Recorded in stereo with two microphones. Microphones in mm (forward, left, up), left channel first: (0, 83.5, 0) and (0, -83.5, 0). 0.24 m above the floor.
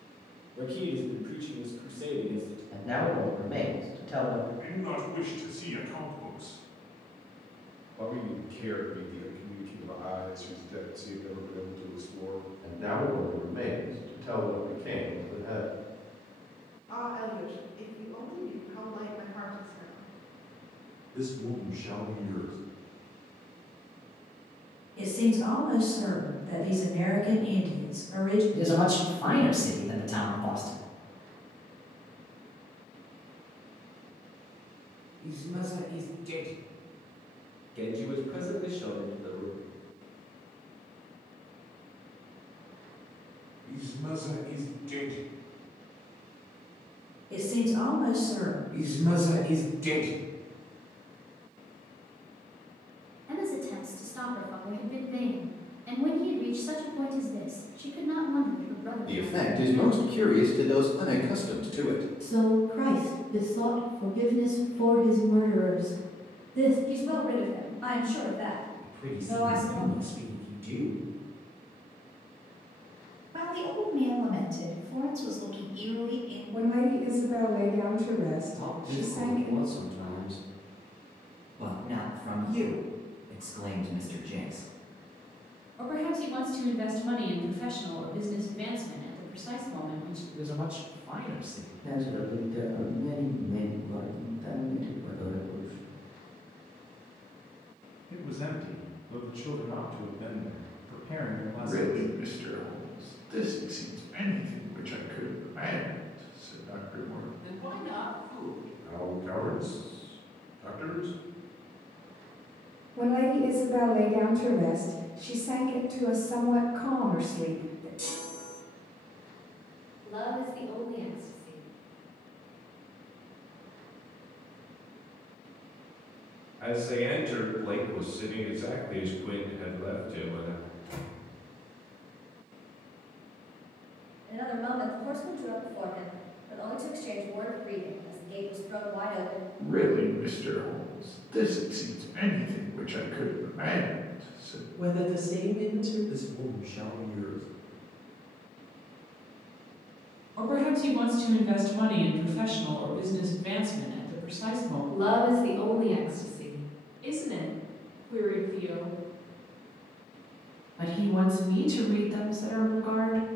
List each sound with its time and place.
0.6 s a man speaking: 25° right (ahead or behind), 1.1 m
2.7 s a man speaking: 5° left (ahead or behind), 1.0 m
4.6 s a man speaking: 35° left (ahead or behind), 1.8 m
8.0 s a man speaking: 25° right (ahead or behind), 1.0 m
12.6 s a man speaking: 15° right (ahead or behind), 1.6 m
16.9 s a woman speaking: 35° left (ahead or behind), 1.8 m
21.1 s a man speaking: 20° right (ahead or behind), 1.5 m
25.0 s a woman speaking: 40° left (ahead or behind), 1.8 m
28.5 s a man speaking: 25° left (ahead or behind), 1.1 m
35.2 s a man speaking: 40° right (ahead or behind), 1.6 m
37.8 s a man speaking: 5° right (ahead or behind), 1.0 m
43.6 s a man speaking: 10° right (ahead or behind), 1.5 m
47.3 s a woman speaking: 20° right (ahead or behind), 1.4 m
48.7 s a man speaking: 15° right (ahead or behind), 1.7 m
53.3 s a woman speaking: 15° right (ahead or behind), 1.0 m
59.1 s a man speaking: 35° left (ahead or behind), 1.2 m
62.2 s a woman speaking: 45° left (ahead or behind), 1.5 m
66.9 s a woman speaking: 5° left (ahead or behind), 1.3 m
68.8 s a woman speaking: 15° right (ahead or behind), 1.4 m
73.3 s a woman speaking: 45° right (ahead or behind), 1.5 m
76.5 s a woman speaking: 20° right (ahead or behind), 1.0 m
78.5 s a man speaking: 35° left (ahead or behind), 1.1 m
81.6 s a man speaking: 45° right (ahead or behind), 1.4 m
85.8 s a woman speaking: 5° left (ahead or behind), 1.1 m
90.3 s a man speaking: 5° right (ahead or behind), 0.9 m
91.8 s a man speaking: 30° left (ahead or behind), 1.7 m
98.1 s a man speaking: 35° left (ahead or behind), 1.3 m
101.6 s a man speaking: 5° right (ahead or behind), 0.9 m
107.4 s a woman speaking: 60° left (ahead or behind), 2.0 m
108.8 s a man speaking: centre (ahead or behind), 1.1 m
113.0 s a woman speaking: 25° right (ahead or behind), 1.2 m
118.0 s a chime: 70° left (ahead or behind), 1.5 m
120.0 s a woman speaking: 30° left (ahead or behind), 1.3 m
126.6 s a man speaking: 5° right (ahead or behind), 1.3 m
130.6 s a microwave: 30° right (ahead or behind), 1.0 m
134.3 s a woman speaking: 45° right (ahead or behind), 1.5 m
139.6 s a man speaking: 10° right (ahead or behind), 1.0 m
144.8 s a woman speaking: 35° right (ahead or behind), 1.4 m
146.1 s a man speaking: 15° right (ahead or behind), 1.3 m
150.4 s a woman speaking: 35° right (ahead or behind), 1.5 m
154.9 s a woman speaking: 40° left (ahead or behind), 2.0 m
157.0 s a woman speaking: 30° right (ahead or behind), 1.6 m
160.8 s a woman speaking: 25° left (ahead or behind), 1.9 m